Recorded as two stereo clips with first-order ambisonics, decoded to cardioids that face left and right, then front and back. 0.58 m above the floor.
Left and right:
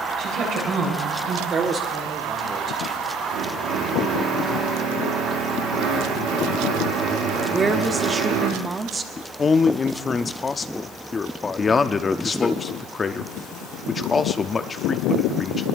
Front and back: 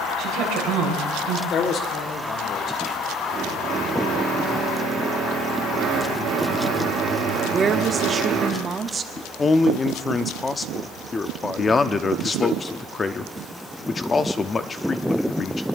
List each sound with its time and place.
0.2 s a woman speaking: 135° right, 7 m
1.5 s a man speaking: 40° right, 1.5 m
3.3 s a drill: 115° right, 5 m
7.5 s a woman speaking: 140° right, 0.9 m
9.2 s a man speaking: 45° left, 0.6 m
11.6 s a man speaking: 40° left, 0.7 m